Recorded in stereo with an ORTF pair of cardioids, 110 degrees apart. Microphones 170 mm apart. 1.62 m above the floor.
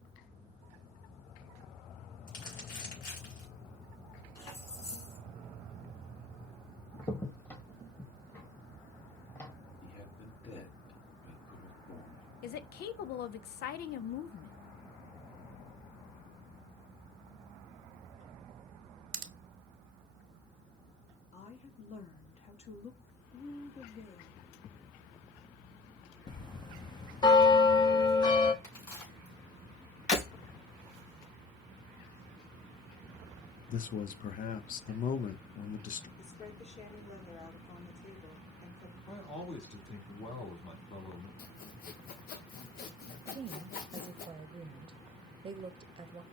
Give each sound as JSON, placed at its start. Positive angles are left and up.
{"t": 2.3, "sound": "crumpling", "azimuth_deg": 60, "distance_m": 4.0}
{"t": 4.3, "sound": "keys jangling", "azimuth_deg": 35, "distance_m": 2.5}
{"t": 6.9, "sound": "a crack", "azimuth_deg": 15, "distance_m": 1.3}
{"t": 9.8, "sound": "a man speaking", "azimuth_deg": 40, "distance_m": 4.0}
{"t": 12.4, "sound": "a woman speaking", "azimuth_deg": 65, "distance_m": 0.5}
{"t": 19.1, "sound": "a pop", "azimuth_deg": -55, "distance_m": 0.8}
{"t": 21.3, "sound": "a woman speaking", "azimuth_deg": 40, "distance_m": 1.1}
{"t": 26.3, "sound": "a bell", "azimuth_deg": 25, "distance_m": 0.8}
{"t": 28.6, "sound": "a crack", "azimuth_deg": 55, "distance_m": 4.0}
{"t": 30.1, "sound": "breaking glass", "azimuth_deg": 45, "distance_m": 4.0}
{"t": 33.7, "sound": "a man speaking", "azimuth_deg": 50, "distance_m": 0.6}
{"t": 36.2, "sound": "a woman speaking", "azimuth_deg": 40, "distance_m": 1.9}
{"t": 39.1, "sound": "a man speaking", "azimuth_deg": 35, "distance_m": 3.0}
{"t": 41.4, "sound": "sawing", "azimuth_deg": 65, "distance_m": 1.0}
{"t": 43.2, "sound": "a woman speaking", "azimuth_deg": -30, "distance_m": 0.8}